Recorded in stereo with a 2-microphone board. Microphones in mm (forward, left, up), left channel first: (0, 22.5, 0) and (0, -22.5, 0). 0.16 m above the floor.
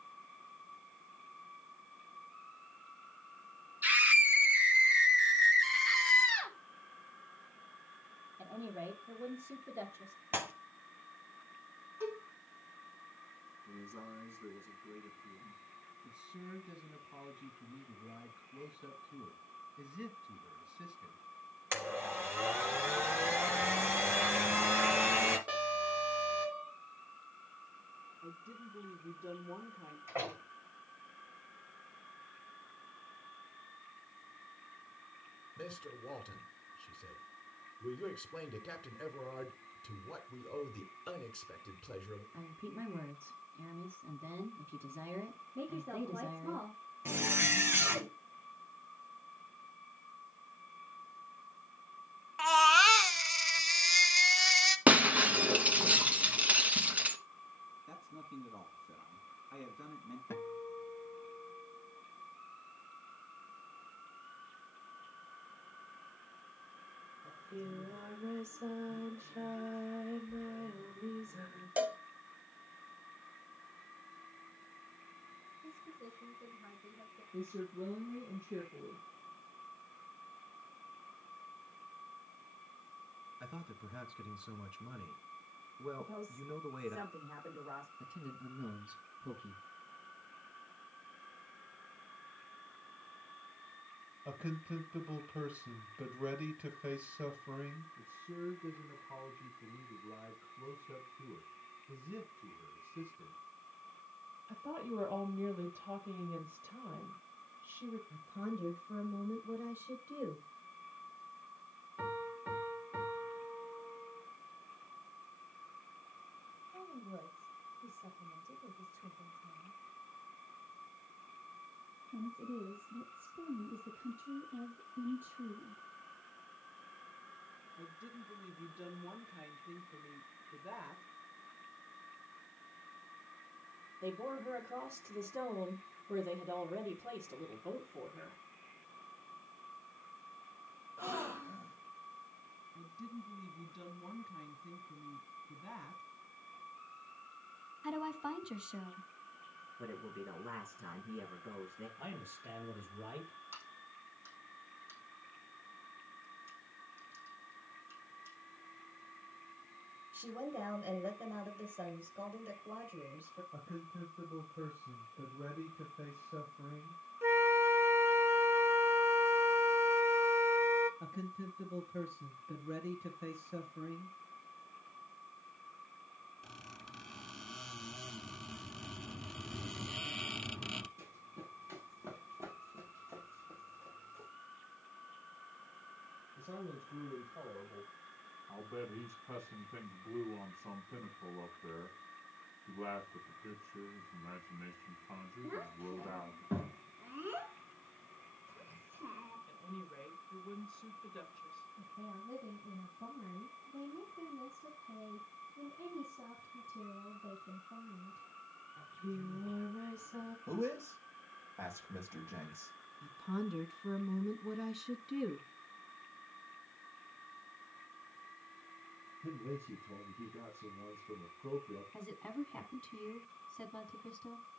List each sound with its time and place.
3.8 s a scream: 40° right (ahead or behind), 1.6 m; by 6.5 s 20° left (ahead or behind), 1.5 m
8.4 s a woman speaking: 60° right (ahead or behind), 5 m
10.3 s a pop: 55° right (ahead or behind), 1.3 m
12.0 s a cowbell: 55° right (ahead or behind), 6.5 m
13.7 s a man speaking: 60° right (ahead or behind), 9.5 m
16.0 s a man speaking: 25° right (ahead or behind), 3 m
21.7 s a blender: 55° right (ahead or behind), 3 m
25.5 s an alarm: 35° right (ahead or behind), 3.5 m
28.2 s a woman speaking: 60° right (ahead or behind), 4.5 m
30.1 s a door slam: 65° right (ahead or behind), 8.5 m
35.6 s a man speaking: 15° left (ahead or behind), 2.0 m
42.3 s a woman speaking: 60° right (ahead or behind), 2.5 m
45.5 s a woman speaking: 65° right (ahead or behind), 5.5 m
47.0 s a zipper: 55° right (ahead or behind), 1.2 m
52.4 s a baby crying: centre (ahead or behind), 0.9 m
54.9 s breaking glass: 35° right (ahead or behind), 1.0 m
57.9 s a man speaking: 10° right (ahead or behind), 1.7 m
60.3 s a guitar: 60° left (ahead or behind), 0.5 m
67.2 s singing: 75° right (ahead or behind), 5.5 m
71.8 s a cowbell: 35° right (ahead or behind), 0.7 m
75.6 s a woman speaking: 80° right, 6.5 m
77.3 s a woman speaking: 60° right (ahead or behind), 3.5 m
83.4 s a man speaking: 20° right (ahead or behind), 1.2 m
86.0 s a woman speaking: 70° right (ahead or behind), 8 m
88.0 s a man speaking: 30° right (ahead or behind), 1.8 m
94.2 s a man speaking: 35° right (ahead or behind), 2.5 m
98.0 s a man speaking: 50° right (ahead or behind), 5 m
104.5 s a woman speaking: 50° right (ahead or behind), 4.5 m
108.1 s a woman speaking: 55° right (ahead or behind), 4.5 m
112.0 s a piano: 45° right (ahead or behind), 2.5 m
116.7 s a woman speaking: 75° right (ahead or behind), 6.5 m
122.1 s a woman speaking: 45° right (ahead or behind), 2.5 m
127.8 s a woman speaking: 35° right (ahead or behind), 3 m
134.0 s a woman speaking: 70° right (ahead or behind), 4 m
141.0 s a gasp: 75° right (ahead or behind), 2.5 m
142.8 s a woman speaking: centre (ahead or behind), 2.5 m
147.8 s a woman speaking: 20° right (ahead or behind), 1.1 m
149.8 s a man speaking: 75° right (ahead or behind), 9 m
152.0 s a man speaking: 60° right (ahead or behind), 3.5 m
153.5 s a crack: 65° right (ahead or behind), 5 m
160.1 s a woman speaking: 50° right (ahead or behind), 4 m
163.5 s a man speaking: 55° right (ahead or behind), 4.5 m
167.2 s a flute: 65° right (ahead or behind), 0.7 m
171.0 s a man speaking: 60° right (ahead or behind), 2.5 m
176.4 s a squeak: 10° left (ahead or behind), 0.8 m
181.0 s running footsteps: 75° right (ahead or behind), 4 m
186.4 s a man speaking: 60° right (ahead or behind), 3 m
188.5 s a man speaking: 75° right (ahead or behind), 7.5 m
195.4 s a child speaking: 50° right (ahead or behind), 1.6 m
199.5 s a woman speaking: 20° left (ahead or behind), 1.7 m
201.8 s a woman speaking: 75° right (ahead or behind), 4 m
208.8 s singing: 85° right, 5.5 m
210.5 s a man speaking: 70° right (ahead or behind), 4 m
213.0 s a woman speaking: 5° right (ahead or behind), 1.5 m
219.2 s a man speaking: 60° right (ahead or behind), 6.5 m
221.9 s a woman speaking: 20° left (ahead or behind), 1.7 m